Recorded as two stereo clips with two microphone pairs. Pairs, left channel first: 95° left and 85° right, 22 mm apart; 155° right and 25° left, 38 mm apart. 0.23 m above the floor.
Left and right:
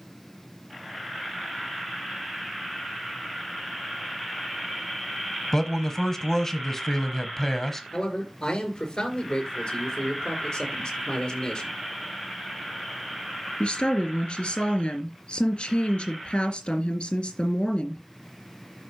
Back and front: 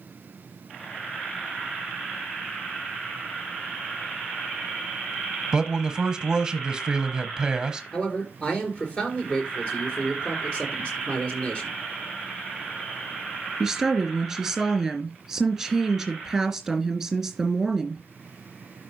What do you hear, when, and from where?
5.5 s a man speaking: 70° left, 1.1 m
7.9 s a man speaking: 140° left, 3.5 m
13.6 s a woman speaking: 105° left, 2.5 m